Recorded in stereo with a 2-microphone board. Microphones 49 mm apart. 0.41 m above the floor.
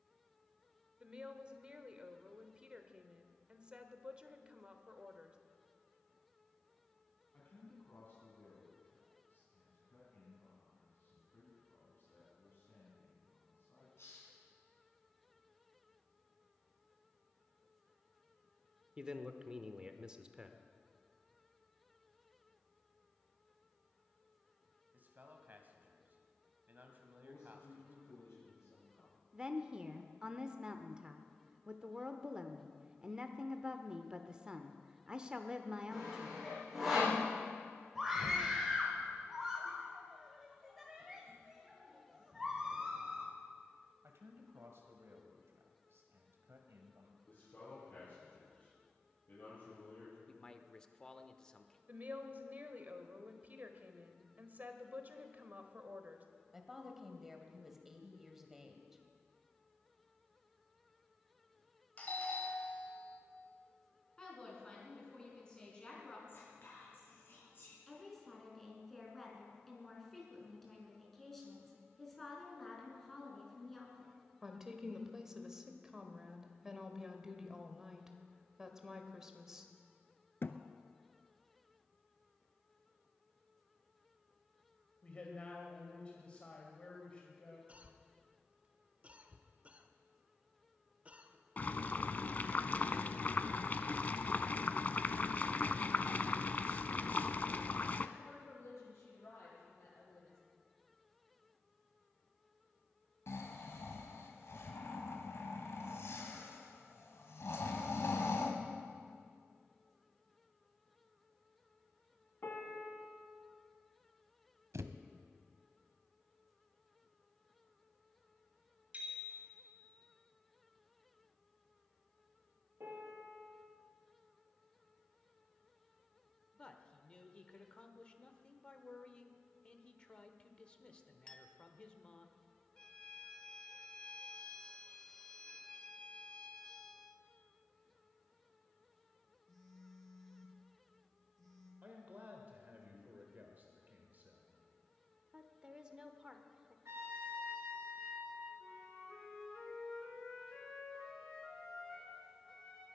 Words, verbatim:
The meal was nearly over when Peter came in and said the butcher had come up for orders. I came across the railroad tracks and cut in behind some pretty clothes that were standing on the sidewalk. He then looked meaningly at Missus Peck. His fellow passengers, an unfamiliar costume. Then here, on this mountaintop, with the world below me, and nothing above me but the sun, I shall live my own truth. I turned across the railroad tracks and cut in behind his fellow passengers, an unfamiliar. He might risk falling into some. The meal was nearly over when Peter came in and said the butcher had come up for orders. My father came there when he was eighty years of age. I'll go and find him before you can say Jack Ross. Every Saturday in fair weather, and more frequently during the vacations, his father allowed him a holiday from the office. I'm taking the place of a sick comrade, and I'll be on duty all night. That's my Christmas. We had now only to decide where we should go. But he knew he could accomplish nothing by worrying, and he tried to dismiss the matter from his mind. I am glad to have you for a guest, the king said. But there is no park.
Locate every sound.
1.0 s a woman speaking: 25° right (ahead or behind), 1.2 m
7.3 s a man speaking: 50° left (ahead or behind), 3.5 m
14.0 s a hiss: 65° left (ahead or behind), 3.5 m
19.0 s a man speaking: 20° right (ahead or behind), 0.9 m
24.9 s a man speaking: 40° right (ahead or behind), 2 m
27.2 s a man speaking: 75° left (ahead or behind), 7.5 m
29.3 s a woman speaking: 20° right (ahead or behind), 0.8 m
35.9 s sawing: 5° right (ahead or behind), 8 m
38.0 s a scream: 5° right (ahead or behind), 1.5 m
44.0 s a man speaking: 65° right (ahead or behind), 1.7 m
47.3 s a man speaking: 40° left (ahead or behind), 7 m
50.3 s a man speaking: 15° left (ahead or behind), 0.8 m
51.9 s a woman speaking: 40° right (ahead or behind), 1.5 m
56.5 s a woman speaking: 10° right (ahead or behind), 2 m
62.0 s a doorbell: 35° left (ahead or behind), 3 m
64.2 s a woman speaking: 20° left (ahead or behind), 5 m
66.3 s whispering: 50° left (ahead or behind), 6.5 m
67.9 s a woman speaking: 5° left (ahead or behind), 4 m
74.4 s a woman speaking: 10° right (ahead or behind), 1.7 m
80.4 s a thud: 50° left (ahead or behind), 0.7 m
85.0 s a man speaking: 25° left (ahead or behind), 2.5 m
87.7 s a cough: 30° right (ahead or behind), 1.0 m
91.6 s boiling: 40° left (ahead or behind), 0.6 m
98.2 s a woman speaking: 85° left, 8 m
103.3 s snoring: 65° left (ahead or behind), 1.9 m
112.4 s a piano: 45° left (ahead or behind), 1.8 m
114.7 s a thud: 85° right, 0.7 m
118.9 s a bicycle bell: 35° right (ahead or behind), 3 m
122.8 s a piano: 55° right (ahead or behind), 4.5 m
126.5 s a man speaking: 20° left (ahead or behind), 1.2 m
131.3 s a clink: 20° left (ahead or behind), 1.0 m
132.8 s a violin: 20° left (ahead or behind), 1.3 m
139.5 s a phone buzzing: 10° left (ahead or behind), 2.5 m
141.8 s a man speaking: 40° right (ahead or behind), 1.7 m
145.3 s a woman speaking: 20° right (ahead or behind), 1.1 m
146.8 s a trumpet: 70° right (ahead or behind), 2 m
148.6 s a flute: 20° left (ahead or behind), 5 m